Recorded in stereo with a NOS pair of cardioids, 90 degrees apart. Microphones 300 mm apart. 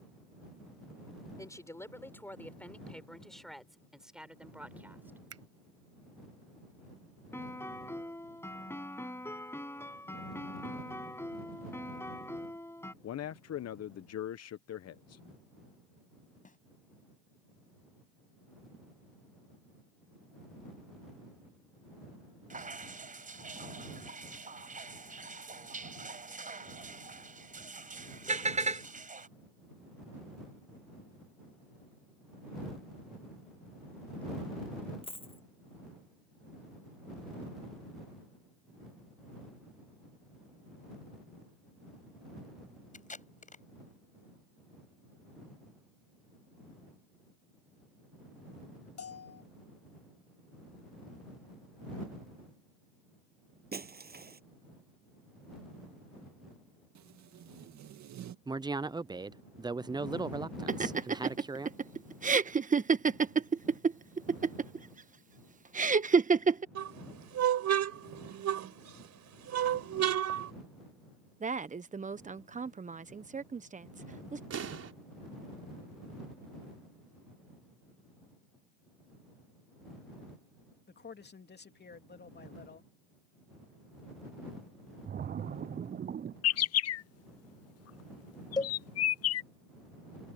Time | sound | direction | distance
1.4 | a woman speaking | 10° left | ?
5.3 | a finger snap | 55° right | ?
7.3 | a piano | 5° left | ?
13.0 | a man speaking | 55° left | ?
16.4 | a snare drum | 25° left | ?
22.5 | dripping | 30° right | ?
28.3 | a car horn | 20° right | ?
35.0 | a dropped coin | 15° left | ?
42.9 | tape being pulled | 25° left | ?
49.0 | a bell | 55° left | ?
53.7 | breaking glass | 35° right | ?
57.0 | tape being pulled | 65° right | ?
58.5 | a man speaking | 15° right | ?
60.7 | laughter | 25° right | ?
66.8 | a squeak | 65° right | ?
71.4 | a woman speaking | 25° right | ?
74.5 | an explosion | 55° right | ?
80.9 | a man speaking | 35° left | ?
85.0 | a splash | 35° right | ?
86.4 | a bird | 55° left | ?
88.6 | a cowbell | 15° left | ?